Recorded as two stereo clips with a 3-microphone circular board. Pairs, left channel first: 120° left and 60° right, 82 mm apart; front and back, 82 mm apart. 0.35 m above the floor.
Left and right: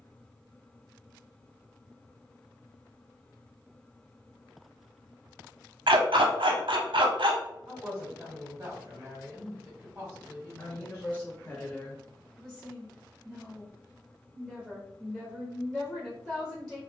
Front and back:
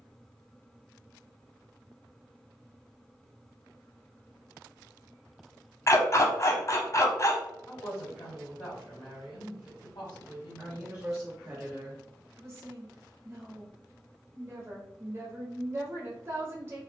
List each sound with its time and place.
5.9 s a dog barking: 55° right, 0.5 m
7.7 s a woman speaking: straight ahead, 1.9 m
10.6 s a woman speaking: 110° left, 0.8 m
12.4 s a woman speaking: 165° right, 1.0 m